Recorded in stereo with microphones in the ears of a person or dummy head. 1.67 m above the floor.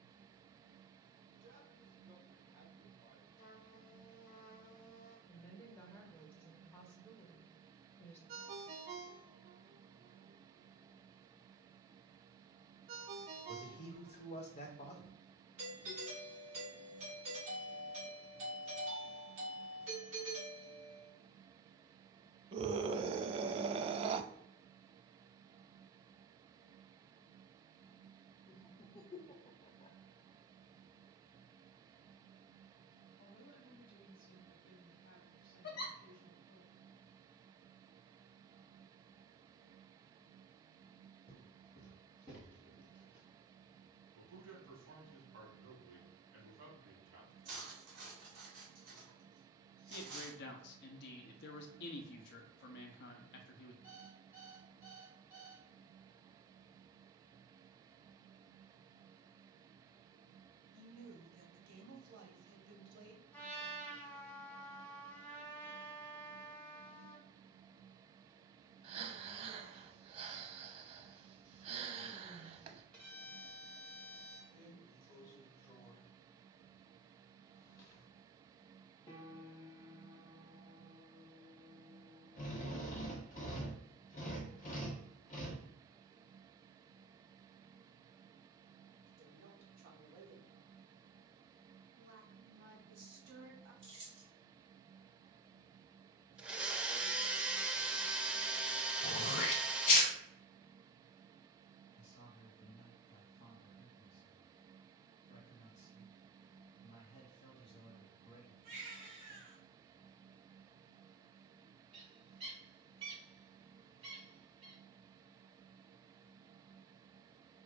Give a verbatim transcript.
Emily Laharga, it is a possibility. There's Was it he who threw us that bottle? Although an image can speak of hidden factors and an occasional hook. Laputa performed his part nobly and without being touched. He had grave doubts, indeed, if there was any future for mankind after he was. He knew that the game of life had been played. In a frozen drawer. Do not trouble William. Black blood was stirred up. I saw her at the night that father hurt me so, for I could not sleep, and my head felt as though it would break.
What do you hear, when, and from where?
1.3 s a man speaking: 45° right (ahead or behind), 1.7 m; by 3.3 s 30° right (ahead or behind), 3 m
3.4 s a trumpet: 50° left (ahead or behind), 1.0 m
5.3 s a woman speaking: 10° left (ahead or behind), 1.2 m
8.3 s a ringtone: 40° right (ahead or behind), 0.6 m
13.5 s a man speaking: 40° left (ahead or behind), 1.1 m
15.6 s a doorbell: 40° right (ahead or behind), 2.5 m
22.5 s a scream: 35° right (ahead or behind), 0.6 m
28.5 s laughter: 30° left (ahead or behind), 0.8 m
33.2 s a woman speaking: 50° left (ahead or behind), 1.3 m
35.6 s a giggle: 60° left (ahead or behind), 0.8 m
41.3 s footsteps: 20° left (ahead or behind), 1.7 m; by 43.2 s 15° right (ahead or behind), 2 m
44.1 s a man speaking: 60° right (ahead or behind), 2.5 m
47.5 s cutlery clinking: 45° right (ahead or behind), 1.9 m
49.9 s a man speaking: 60° left (ahead or behind), 0.7 m
53.8 s an alarm clock: 15° right (ahead or behind), 1.8 m
60.7 s a woman speaking: 65° right (ahead or behind), 1.5 m
63.3 s a trumpet: 15° left (ahead or behind), 0.8 m
68.8 s breathing: 35° right (ahead or behind), 0.7 m
72.9 s a violin: 10° left (ahead or behind), 1.3 m
74.5 s a drawer: 15° left (ahead or behind), 1.0 m
79.1 s a piano: 15° left (ahead or behind), 0.9 m
82.4 s a drill: 30° left (ahead or behind), 1.3 m
89.1 s a woman speaking: 40° right (ahead or behind), 1.7 m
92.0 s a woman speaking: 60° right (ahead or behind), 2.5 m
93.8 s keys jangling: 30° right (ahead or behind), 1.4 m
96.4 s a blender: 5° right (ahead or behind), 0.5 m
99.0 s throat clearing: 40° left (ahead or behind), 0.5 m
102.0 s a man speaking: 35° left (ahead or behind), 0.9 m
108.7 s a baby crying: 50° right (ahead or behind), 2.5 m
111.9 s a bird: 25° right (ahead or behind), 1.9 m